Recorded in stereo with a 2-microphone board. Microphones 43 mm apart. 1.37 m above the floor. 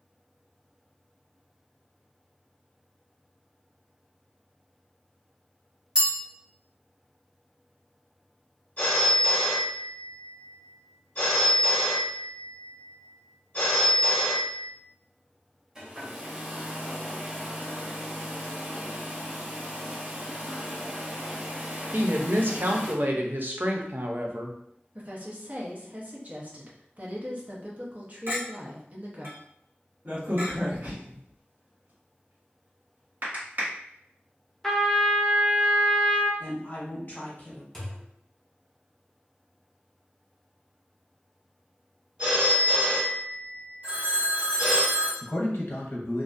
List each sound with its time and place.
6.0 s a bell: 20° right (ahead or behind), 1.0 m
8.8 s a phone ringing: 40° left (ahead or behind), 1.1 m
15.8 s a hair dryer: 15° right (ahead or behind), 0.8 m
21.9 s a woman speaking: 55° right (ahead or behind), 0.5 m
24.9 s a woman speaking: 35° right (ahead or behind), 0.7 m
28.3 s a clink: 65° right (ahead or behind), 1.0 m
30.1 s a crack: 45° right (ahead or behind), 1.5 m
34.6 s a trumpet: 10° left (ahead or behind), 0.6 m
36.4 s a woman speaking: 45° left (ahead or behind), 1.0 m
37.7 s a thud: 10° left (ahead or behind), 0.7 m
42.2 s a phone ringing: 35° right (ahead or behind), 1.8 m
43.8 s a phone ringing: 35° right (ahead or behind), 1.7 m
45.2 s a man speaking: 70° left (ahead or behind), 0.6 m